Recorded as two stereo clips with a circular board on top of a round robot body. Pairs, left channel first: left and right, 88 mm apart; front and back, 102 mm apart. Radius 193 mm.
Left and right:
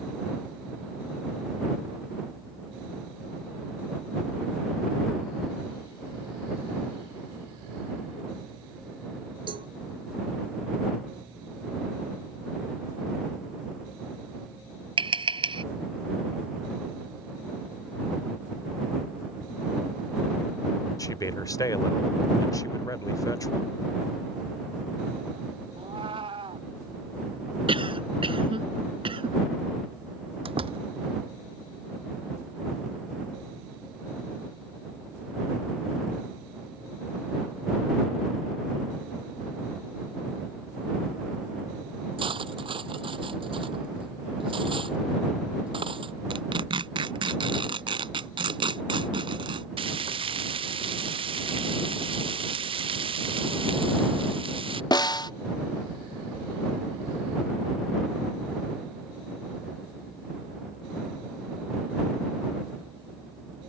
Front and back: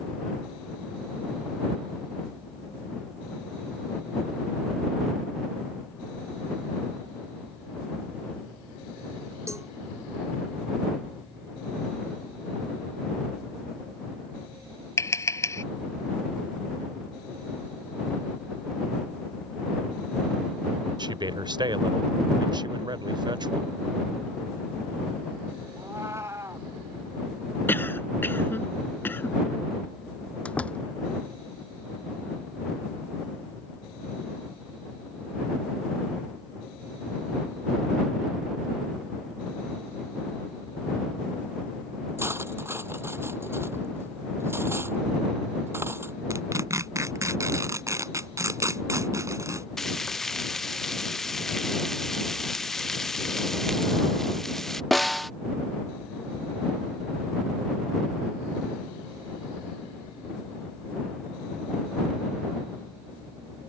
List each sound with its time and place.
9.5 s a cowbell: 120° right
15.0 s tapping: 65° right
21.0 s a man speaking: 140° left
25.8 s a cat meowing: 115° right
27.7 s a cough: 70° right
30.4 s a door slam: 80° right
42.2 s cutlery clinking: 115° right
46.3 s tearing paper: 120° right
49.8 s frying: 85° right
54.9 s a snare drum: 90° left